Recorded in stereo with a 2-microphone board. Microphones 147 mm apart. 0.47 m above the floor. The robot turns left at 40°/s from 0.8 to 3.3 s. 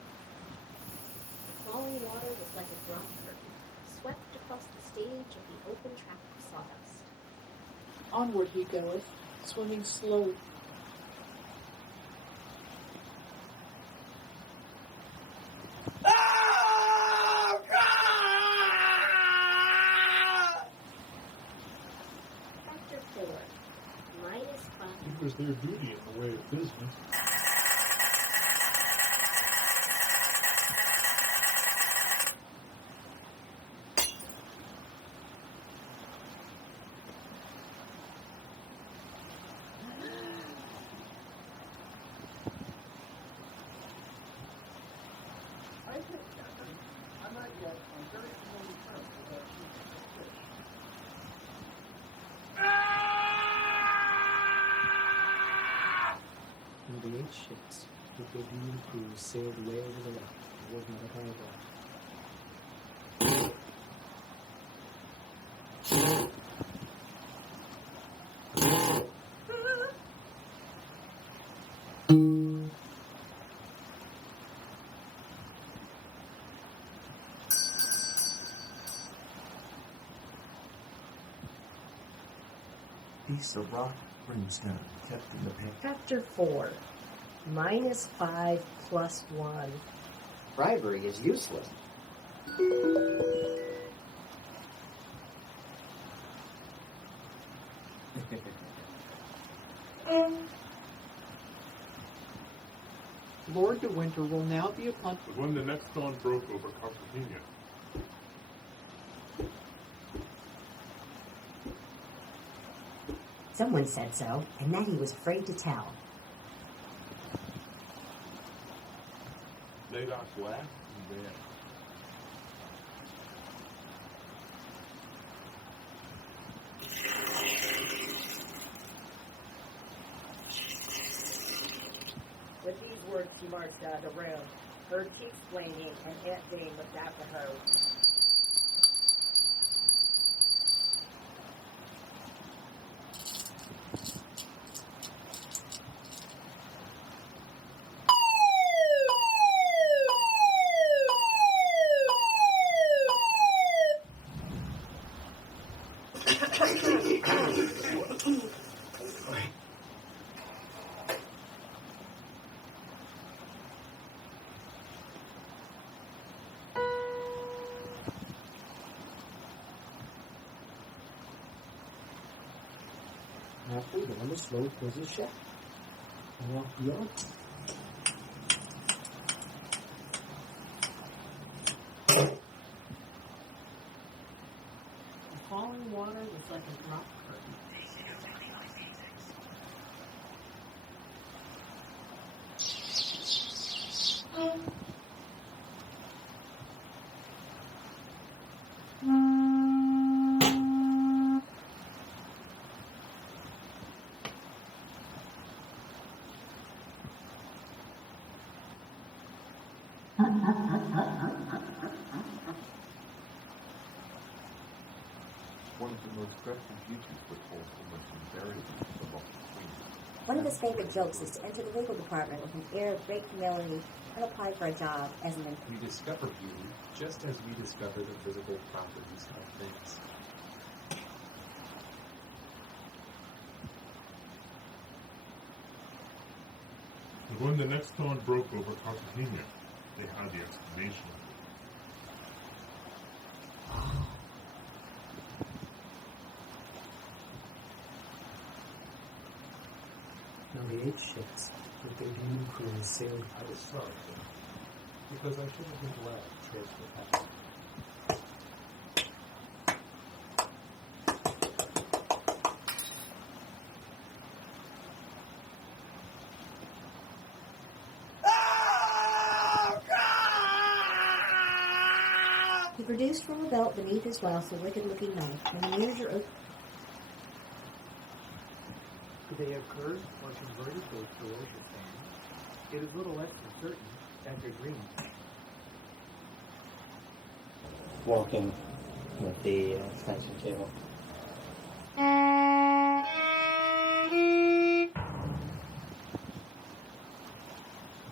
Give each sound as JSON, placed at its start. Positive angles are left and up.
{"t": 1.5, "sound": "a woman speaking", "azimuth_deg": 125, "distance_m": 0.9}
{"t": 8.1, "sound": "a woman speaking", "side_deg": 35, "distance_m": 1.2}
{"t": 16.0, "sound": "a scream", "side_deg": -50, "distance_m": 1.5}
{"t": 22.6, "sound": "a woman speaking", "side_deg": 25, "distance_m": 1.4}
{"t": 25.0, "sound": "a man speaking", "side_deg": 30, "distance_m": 1.8}
{"t": 27.1, "sound": "a camera shutter", "side_deg": 20, "distance_m": 1.0}
{"t": 34.0, "sound": "breaking glass", "side_deg": -60, "distance_m": 1.0}
{"t": 39.8, "sound": "a gasp", "side_deg": 25, "distance_m": 1.6}
{"t": 45.9, "sound": "a man speaking", "side_deg": 10, "distance_m": 1.5}
{"t": 52.6, "sound": "a scream", "side_deg": 10, "distance_m": 1.6}
{"t": 56.9, "sound": "a man speaking", "side_deg": 0, "distance_m": 0.8}
{"t": 63.2, "sound": "a drill", "side_deg": -40, "distance_m": 1.1}
{"t": 69.5, "sound": "singing", "side_deg": -15, "distance_m": 0.6}
{"t": 72.1, "sound": "a piano", "side_deg": -30, "distance_m": 0.5}
{"t": 77.5, "sound": "a doorbell", "side_deg": 25, "distance_m": 1.2}
{"t": 83.3, "sound": "a man speaking", "side_deg": 20, "distance_m": 1.0}
{"t": 85.8, "sound": "a woman speaking", "side_deg": -20, "distance_m": 1.0}
{"t": 90.6, "sound": "a man speaking", "side_deg": 30, "distance_m": 1.1}
{"t": 92.5, "sound": "a ringtone", "side_deg": 35, "distance_m": 0.7}
{"t": 98.2, "sound": "laughter", "side_deg": 10, "distance_m": 1.2}
{"t": 100.0, "sound": "a violin", "side_deg": 15, "distance_m": 1.3}
{"t": 103.5, "sound": "a woman speaking", "side_deg": 5, "distance_m": 0.8}
{"t": 105.3, "sound": "a man speaking", "side_deg": 10, "distance_m": 0.7}
{"t": 107.9, "sound": "a whoosh", "side_deg": 5, "distance_m": 1.5}
{"t": 113.5, "sound": "a woman speaking", "side_deg": -20, "distance_m": 0.9}
{"t": 119.9, "sound": "a man speaking", "side_deg": 5, "distance_m": 1.0}
{"t": 126.8, "sound": "tearing paper", "side_deg": -55, "distance_m": 1.5}
{"t": 132.6, "sound": "a woman speaking", "side_deg": -15, "distance_m": 1.2}
{"t": 137.7, "sound": "a bell", "side_deg": 25, "distance_m": 1.3}
{"t": 143.1, "sound": "chewing", "side_deg": -35, "distance_m": 1.6}
{"t": 148.1, "sound": "a fire alarm", "side_deg": -5, "distance_m": 1.9}
{"t": 154.0, "sound": "footsteps", "side_deg": -30, "distance_m": 0.6}
{"t": 156.1, "sound": "throat clearing", "side_deg": -30, "distance_m": 1.6}
{"t": 160.4, "sound": "a sliding door", "side_deg": -25, "distance_m": 1.4}
{"t": 166.8, "sound": "a piano", "side_deg": 5, "distance_m": 0.8}
{"t": 173.7, "sound": "a man speaking", "side_deg": 40, "distance_m": 1.3}
{"t": 177.2, "sound": "scissors", "side_deg": -50, "distance_m": 1.4}
{"t": 182.1, "sound": "a door slam", "side_deg": -50, "distance_m": 1.6}
{"t": 185.3, "sound": "a woman speaking", "side_deg": -40, "distance_m": 1.7}
{"t": 187.7, "sound": "whispering", "side_deg": -20, "distance_m": 0.7}
{"t": 192.6, "sound": "a bird", "side_deg": 0, "distance_m": 1.4}
{"t": 194.3, "sound": "a violin", "side_deg": 30, "distance_m": 0.8}
{"t": 199.0, "sound": "a flute", "side_deg": 45, "distance_m": 1.2}
{"t": 200.4, "sound": "knocking", "side_deg": -45, "distance_m": 0.6}
{"t": 204.2, "sound": "a pop", "side_deg": -5, "distance_m": 0.8}
{"t": 210.2, "sound": "laughter", "side_deg": -5, "distance_m": 1.3}
{"t": 215.8, "sound": "a man speaking", "side_deg": 10, "distance_m": 0.9}
{"t": 220.3, "sound": "a woman speaking", "side_deg": -20, "distance_m": 1.2}
{"t": 225.7, "sound": "a man speaking", "side_deg": -50, "distance_m": 1.4}
{"t": 230.9, "sound": "crushing", "side_deg": 55, "distance_m": 0.5}
{"t": 237.3, "sound": "a man speaking", "side_deg": 40, "distance_m": 1.6}
{"t": 243.7, "sound": "breathing", "side_deg": -40, "distance_m": 1.7}
{"t": 250.5, "sound": "a man speaking", "side_deg": -15, "distance_m": 1.0}
{"t": 253.3, "sound": "a man speaking", "side_deg": 40, "distance_m": 1.7}
{"t": 257.1, "sound": "a clap", "side_deg": -20, "distance_m": 1.0}
{"t": 262.7, "sound": "cutlery clinking", "side_deg": -30, "distance_m": 0.7}
{"t": 268.2, "sound": "a scream", "side_deg": 20, "distance_m": 1.3}
{"t": 272.8, "sound": "a woman speaking", "side_deg": 25, "distance_m": 0.8}
{"t": 275.2, "sound": "a dropped coin", "side_deg": 20, "distance_m": 1.2}
{"t": 279.3, "sound": "a man speaking", "side_deg": 10, "distance_m": 1.1}
{"t": 285.0, "sound": "crushing", "side_deg": -20, "distance_m": 1.4}
{"t": 287.6, "sound": "footsteps", "side_deg": 65, "distance_m": 1.0}
{"t": 292.0, "sound": "a violin", "side_deg": -25, "distance_m": 1.1}
{"t": 294.9, "sound": "an explosion", "side_deg": 15, "distance_m": 0.7}